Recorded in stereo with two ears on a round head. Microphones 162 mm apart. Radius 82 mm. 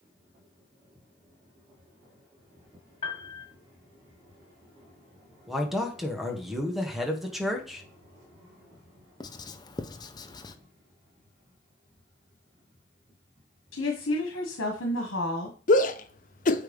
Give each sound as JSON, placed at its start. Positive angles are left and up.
{"t": 3.0, "sound": "a piano", "side_deg": 40, "distance_m": 2.5}
{"t": 5.5, "sound": "a man speaking", "side_deg": 0, "distance_m": 1.5}
{"t": 9.2, "sound": "writing", "side_deg": 25, "distance_m": 0.6}
{"t": 13.7, "sound": "a woman speaking", "side_deg": 85, "distance_m": 1.4}
{"t": 15.7, "sound": "a shout", "side_deg": 45, "distance_m": 0.8}